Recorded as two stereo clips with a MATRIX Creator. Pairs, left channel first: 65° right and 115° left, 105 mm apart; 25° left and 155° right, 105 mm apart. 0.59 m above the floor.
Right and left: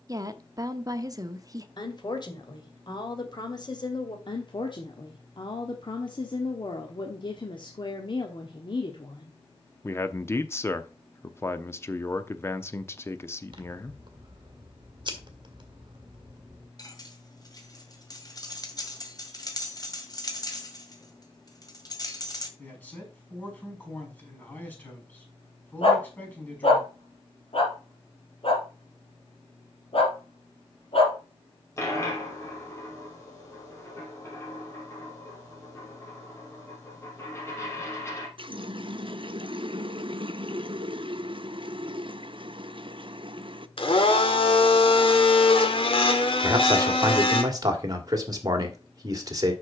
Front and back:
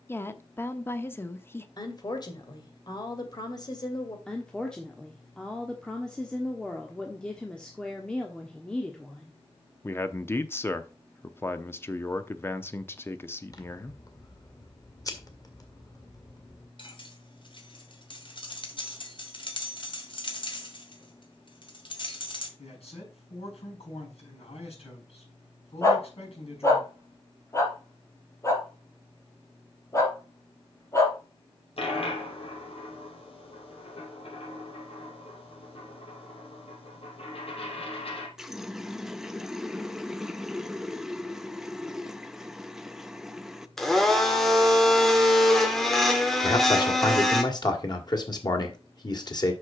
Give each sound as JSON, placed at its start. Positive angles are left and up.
{"t": 0.1, "sound": "a woman speaking", "azimuth_deg": 80, "distance_m": 0.9}
{"t": 1.8, "sound": "a woman speaking", "azimuth_deg": -25, "distance_m": 2.0}
{"t": 4.3, "sound": "a woman speaking", "azimuth_deg": -55, "distance_m": 1.2}
{"t": 9.8, "sound": "a man speaking", "azimuth_deg": -25, "distance_m": 0.8}
{"t": 13.5, "sound": "scissors", "azimuth_deg": 75, "distance_m": 1.9}
{"t": 16.8, "sound": "cutlery clinking", "azimuth_deg": -15, "distance_m": 1.7}
{"t": 22.6, "sound": "a man speaking", "azimuth_deg": 5, "distance_m": 5.5}
{"t": 25.8, "sound": "a dog barking", "azimuth_deg": -40, "distance_m": 3.5}
{"t": 31.8, "sound": "a dropped coin", "azimuth_deg": -5, "distance_m": 3.5}
{"t": 38.4, "sound": "a running tap", "azimuth_deg": 120, "distance_m": 0.6}
{"t": 43.8, "sound": "a blender", "azimuth_deg": -65, "distance_m": 1.6}
{"t": 46.4, "sound": "a man speaking", "azimuth_deg": 65, "distance_m": 2.0}